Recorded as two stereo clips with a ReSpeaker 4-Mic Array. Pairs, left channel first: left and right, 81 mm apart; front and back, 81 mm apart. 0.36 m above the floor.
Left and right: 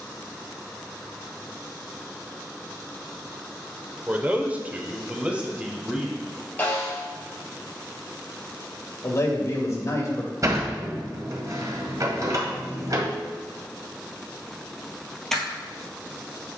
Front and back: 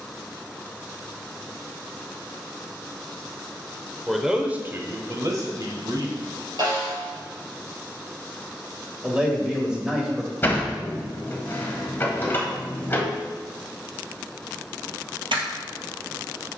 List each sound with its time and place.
4.1 s a man speaking: 75° right, 0.8 m; by 6.1 s 165° right, 1.7 m
6.6 s a snare drum: 160° left, 3.5 m
9.0 s a man speaking: 105° left, 1.8 m
10.4 s a sliding door: 55° right, 1.6 m
15.3 s crushing: 175° left, 1.8 m